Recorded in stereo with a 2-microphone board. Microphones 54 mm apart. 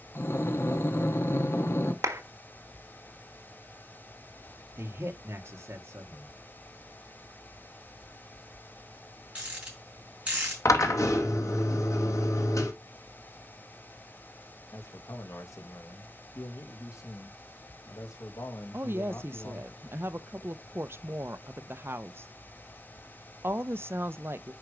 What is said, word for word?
A hit, Naxa said suddenly. As for Pelennor, said Merlin, he will meet with you soon. And as for Balin, oh yes, he said, I have a couple of quarts more up at the house. All this sounds like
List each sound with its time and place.
0.1 s breathing: 50° left (ahead or behind), 1.2 m
2.0 s a clap: 70° right (ahead or behind), 1.4 m
4.8 s a man speaking: 50° right (ahead or behind), 1.5 m
9.3 s a rattle: 20° right (ahead or behind), 4.5 m
10.7 s a drill: 70° left (ahead or behind), 2 m
14.7 s a man speaking: 75° left (ahead or behind), 1.9 m
18.7 s a woman speaking: 45° right (ahead or behind), 0.6 m